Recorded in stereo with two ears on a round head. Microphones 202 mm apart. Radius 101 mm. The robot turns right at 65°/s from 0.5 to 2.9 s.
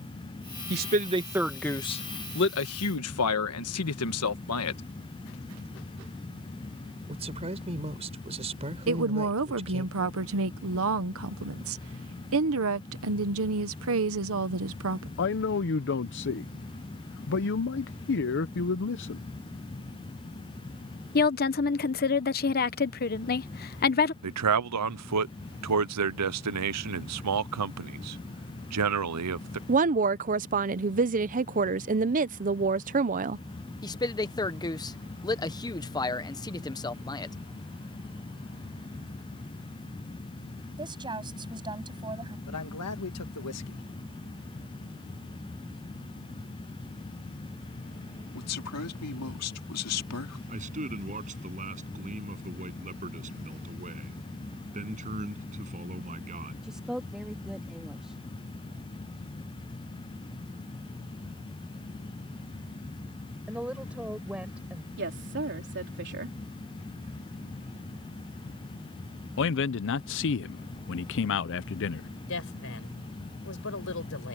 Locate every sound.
0.7 s a man speaking: 55° right; by 4.8 s 90° left
7.1 s a man speaking: 30° right (ahead or behind)
8.9 s a woman speaking: 70° right (ahead or behind)
15.2 s a man speaking: 60° left (ahead or behind)
21.1 s a woman speaking: 45° left (ahead or behind)
24.2 s a man speaking: 90° right
29.7 s a woman speaking: 40° right (ahead or behind)
33.8 s a man speaking: 20° left (ahead or behind)
40.8 s a woman speaking: 20° right (ahead or behind)
42.5 s a man speaking: 85° left
48.3 s a man speaking: 85° left
50.5 s a man speaking: 35° right (ahead or behind)
56.6 s a woman speaking: 5° right (ahead or behind)
63.5 s a woman speaking: 5° right (ahead or behind)
65.0 s a woman speaking: 55° right (ahead or behind)
69.4 s a man speaking: 60° left (ahead or behind)
72.3 s a woman speaking: 65° left (ahead or behind)